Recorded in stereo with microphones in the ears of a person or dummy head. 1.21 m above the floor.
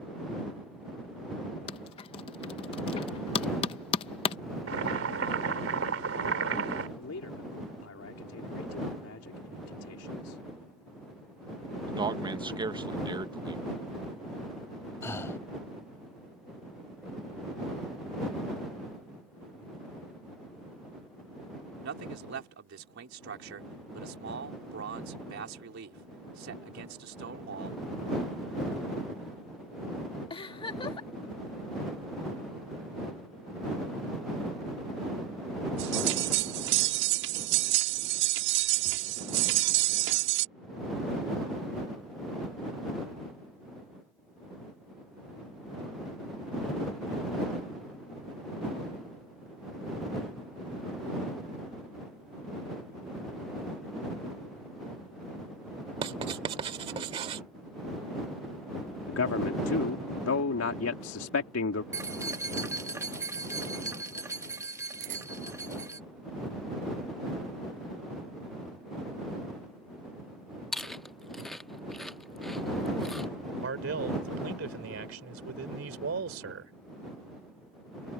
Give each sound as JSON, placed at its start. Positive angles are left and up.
{"t": 1.7, "sound": "typing on a keyboard", "side_deg": 30}
{"t": 4.7, "sound": "boiling", "side_deg": -85}
{"t": 7.0, "sound": "a man speaking", "side_deg": 75}
{"t": 11.9, "sound": "a man speaking", "side_deg": -25}
{"t": 15.0, "sound": "breathing", "side_deg": 15}
{"t": 21.8, "sound": "a man speaking", "side_deg": -65}
{"t": 30.3, "sound": "a giggle", "side_deg": 30}
{"t": 35.8, "sound": "a bell", "side_deg": -70}
{"t": 56.0, "sound": "writing", "side_deg": -35}
{"t": 59.1, "sound": "a man speaking", "side_deg": 75}
{"t": 61.9, "sound": "keys jangling", "side_deg": -15}
{"t": 65.0, "sound": "a bicycle bell", "side_deg": -55}
{"t": 70.7, "sound": "chewing", "side_deg": 0}
{"t": 73.6, "sound": "a man speaking", "side_deg": -70}